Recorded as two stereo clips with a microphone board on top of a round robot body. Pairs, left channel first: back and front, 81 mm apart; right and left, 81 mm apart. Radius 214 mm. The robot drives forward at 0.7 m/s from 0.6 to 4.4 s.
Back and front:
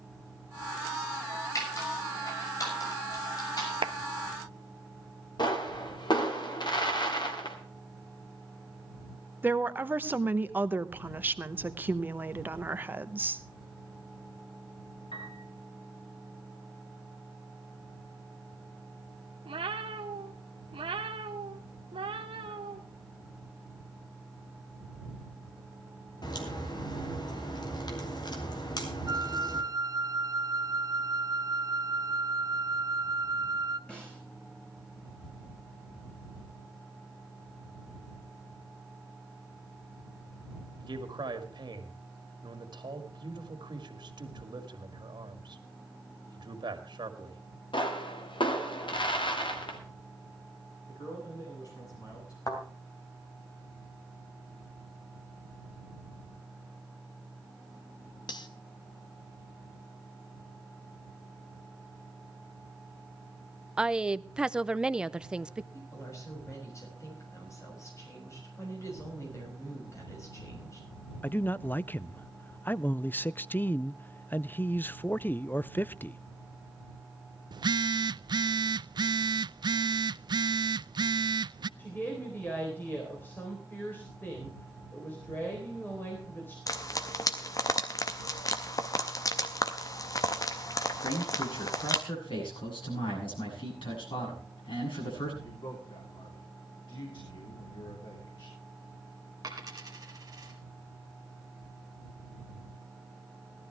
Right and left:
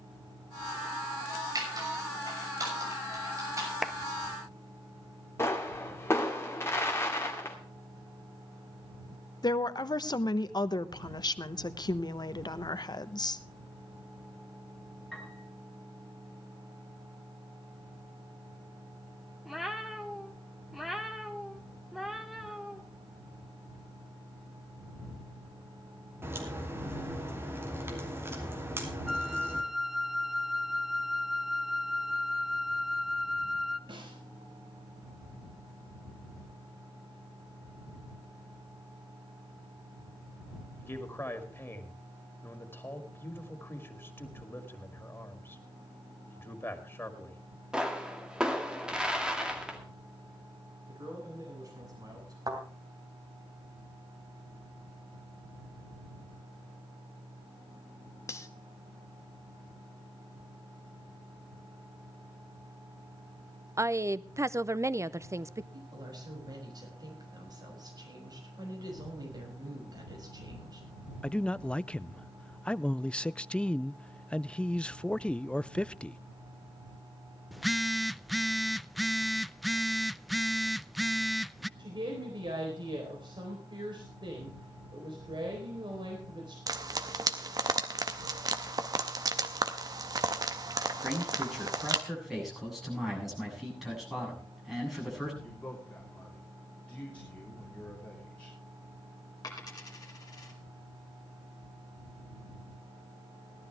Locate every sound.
1.6 s typing on a keyboard: 130° left, 6 m; by 3.7 s 140° left, 7 m
3.8 s a clap: straight ahead, 0.9 m; by 3.9 s 5° left, 0.9 m
5.4 s a pop: 150° right, 2 m
9.4 s a woman speaking: 65° right, 1.1 m
15.1 s a piano: 175° right, 5.5 m
19.4 s a cat meowing: straight ahead, 1.1 m
26.2 s a crack: 150° left, 3 m
29.1 s a flute: 5° left, 1.1 m
33.9 s a snare drum: 100° left, 6 m
40.8 s a man speaking: 30° right, 2.5 m
47.7 s a pop: 170° left, 2.5 m
50.9 s a man speaking: 135° left, 7.5 m
52.5 s a thud: 130° left, 3 m
58.3 s cutlery clinking: 145° right, 0.7 m
63.8 s a woman speaking: 75° left, 0.8 m
65.7 s a woman speaking: 125° left, 6.5 m
71.2 s a man speaking: 150° right, 0.6 m
77.5 s a phone buzzing: straight ahead, 0.6 m
81.8 s a woman speaking: 115° left, 4 m
86.7 s frying: 130° left, 0.5 m
91.0 s a man speaking: 175° left, 8 m
95.4 s a man speaking: 165° right, 4 m
99.4 s a dropped coin: 45° right, 1.2 m